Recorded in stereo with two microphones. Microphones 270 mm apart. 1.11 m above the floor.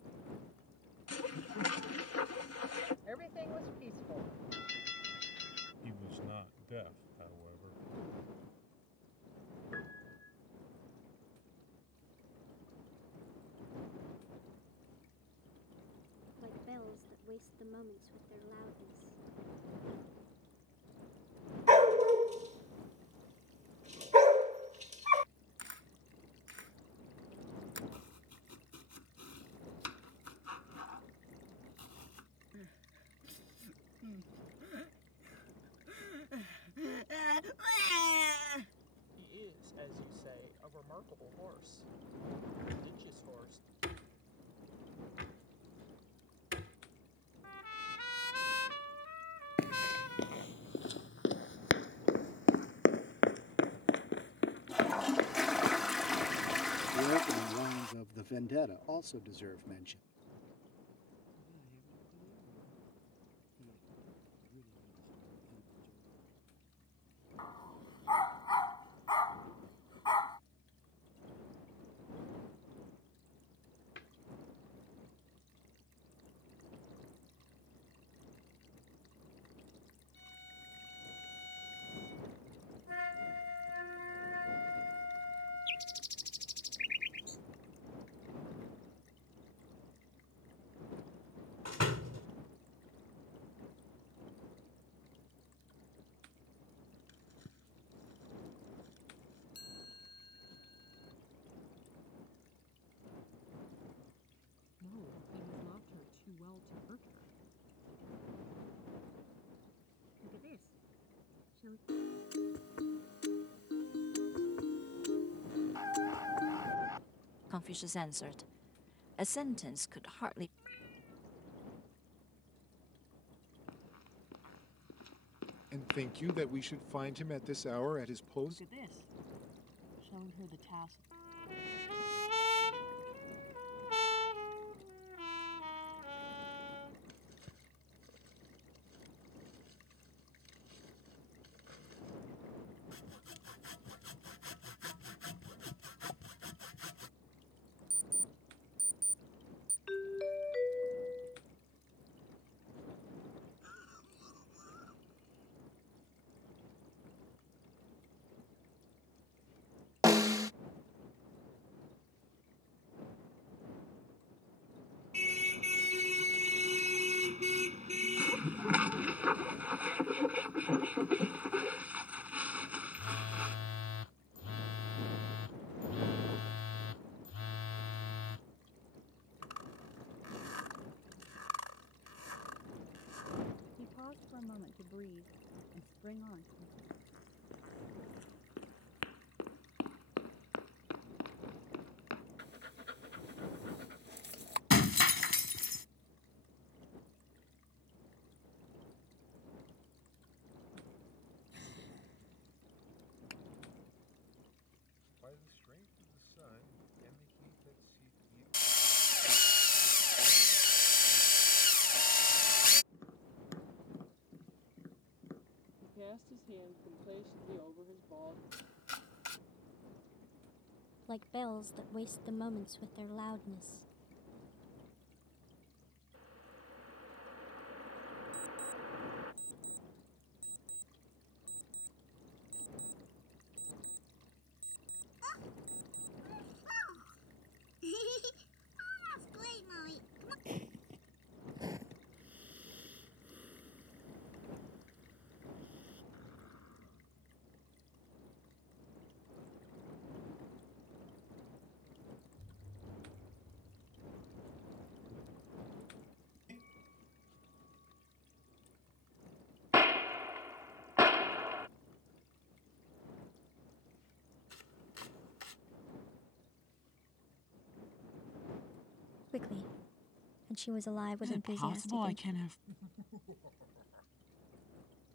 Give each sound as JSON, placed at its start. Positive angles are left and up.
{"t": 1.1, "sound": "dishes clattering", "side_deg": 60}
{"t": 3.1, "sound": "a woman speaking", "side_deg": -5}
{"t": 4.5, "sound": "a bell", "side_deg": 45}
{"t": 5.8, "sound": "a man speaking", "side_deg": -30}
{"t": 9.7, "sound": "a piano", "side_deg": 10}
{"t": 16.4, "sound": "a woman speaking", "side_deg": -50}
{"t": 21.7, "sound": "a dog barking", "side_deg": -25}
{"t": 25.6, "sound": "a camera shutter", "side_deg": -45}
{"t": 27.9, "sound": "chopping", "side_deg": 70}
{"t": 32.5, "sound": "crying", "side_deg": -50}
{"t": 39.2, "sound": "a woman speaking", "side_deg": -15}
{"t": 42.6, "sound": "a cupboard door", "side_deg": -45}
{"t": 47.4, "sound": "a trumpet", "side_deg": -80}
{"t": 49.6, "sound": "running footsteps", "side_deg": 40}
{"t": 54.7, "sound": "a toilet flushing", "side_deg": 0}
{"t": 56.9, "sound": "a man speaking", "side_deg": 35}
{"t": 61.4, "sound": "a man speaking", "side_deg": 30}
{"t": 67.4, "sound": "a dog barking", "side_deg": 15}
{"t": 74.0, "sound": "a cupboard door", "side_deg": 45}
{"t": 80.2, "sound": "a violin", "side_deg": 55}
{"t": 82.9, "sound": "a flute", "side_deg": -55}
{"t": 85.7, "sound": "a bird", "side_deg": 40}
{"t": 91.7, "sound": "a door slam", "side_deg": -70}
{"t": 97.1, "sound": "a drawer", "side_deg": 65}
{"t": 99.5, "sound": "a chime", "side_deg": 15}
{"t": 104.8, "sound": "a woman speaking", "side_deg": 20}
{"t": 110.2, "sound": "a woman speaking", "side_deg": -35}
{"t": 111.9, "sound": "a piano", "side_deg": 60}
{"t": 115.8, "sound": "a scream", "side_deg": -10}
{"t": 117.5, "sound": "a woman speaking", "side_deg": 0}
{"t": 120.6, "sound": "a cat meowing", "side_deg": 85}
{"t": 123.7, "sound": "running footsteps", "side_deg": 75}
{"t": 125.7, "sound": "a man speaking", "side_deg": 0}
{"t": 128.5, "sound": "a woman speaking", "side_deg": -25}
{"t": 131.1, "sound": "a trumpet", "side_deg": -25}
{"t": 137.1, "sound": "a drawer", "side_deg": -55}
{"t": 142.9, "sound": "sawing", "side_deg": 50}
{"t": 146.1, "sound": "a pop", "side_deg": 40}
{"t": 147.9, "sound": "an alarm clock", "side_deg": -60}
{"t": 149.9, "sound": "a doorbell", "side_deg": 5}
{"t": 153.6, "sound": "a cough", "side_deg": 65}
{"t": 160.0, "sound": "a snare drum", "side_deg": -10}
{"t": 165.1, "sound": "a car horn", "side_deg": -25}
{"t": 168.2, "sound": "dishes clattering", "side_deg": -5}
{"t": 172.9, "sound": "a phone buzzing", "side_deg": 55}
{"t": 179.4, "sound": "a zipper", "side_deg": -65}
{"t": 183.8, "sound": "a woman speaking", "side_deg": 20}
{"t": 186.9, "sound": "running footsteps", "side_deg": 45}
{"t": 192.4, "sound": "breathing", "side_deg": -40}
{"t": 194.7, "sound": "breaking glass", "side_deg": 50}
{"t": 201.5, "sound": "an explosion", "side_deg": -40}
{"t": 203.3, "sound": "crushing", "side_deg": 70}
{"t": 205.2, "sound": "a man speaking", "side_deg": 5}
{"t": 208.5, "sound": "a drill", "side_deg": 30}
{"t": 212.9, "sound": "tapping", "side_deg": 10}
{"t": 215.8, "sound": "a woman speaking", "side_deg": -20}
{"t": 218.5, "sound": "chopping", "side_deg": 70}
{"t": 221.1, "sound": "a woman speaking", "side_deg": 15}
{"t": 226.1, "sound": "a whoosh", "side_deg": -60}
{"t": 228.3, "sound": "an alarm clock", "side_deg": 5}
{"t": 235.2, "sound": "a child speaking", "side_deg": 65}
{"t": 240.4, "sound": "footsteps", "side_deg": -30}
{"t": 242.1, "sound": "breathing", "side_deg": -5}
{"t": 246.1, "sound": "an explosion", "side_deg": 80}
{"t": 252.4, "sound": "an explosion", "side_deg": -20}
{"t": 255.1, "sound": "breathing", "side_deg": -35}
{"t": 256.5, "sound": "a guitar", "side_deg": -30}
{"t": 259.7, "sound": "a gunshot", "side_deg": -10}
{"t": 264.5, "sound": "chopping", "side_deg": 75}
{"t": 269.3, "sound": "a woman speaking", "side_deg": 0}
{"t": 271.2, "sound": "a woman speaking", "side_deg": 0}
{"t": 272.7, "sound": "laughter", "side_deg": -80}